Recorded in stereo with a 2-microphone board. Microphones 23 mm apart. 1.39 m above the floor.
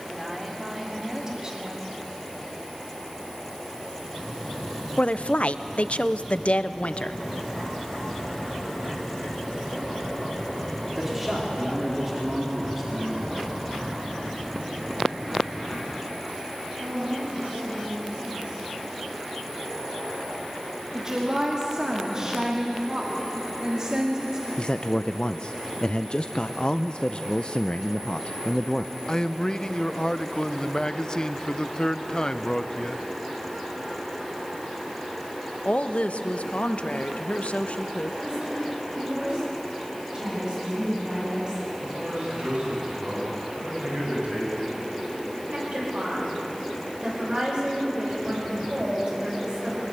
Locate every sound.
0.1 s a woman speaking: centre (ahead or behind), 3.5 m; by 2.0 s 50° right (ahead or behind), 2.5 m
5.0 s a woman speaking: 70° left (ahead or behind), 0.7 m
11.0 s a man speaking: 10° right (ahead or behind), 3.5 m
16.8 s a woman speaking: 75° right (ahead or behind), 4.5 m
20.9 s a woman speaking: 30° right (ahead or behind), 2.5 m
24.6 s a man speaking: 45° left (ahead or behind), 0.5 m
29.1 s a man speaking: 35° left (ahead or behind), 0.8 m
35.6 s a woman speaking: 70° left (ahead or behind), 1.1 m
38.2 s a woman speaking: 40° right (ahead or behind), 8.5 m
41.8 s a man speaking: 55° right (ahead or behind), 8.5 m
45.5 s a woman speaking: 55° right (ahead or behind), 7 m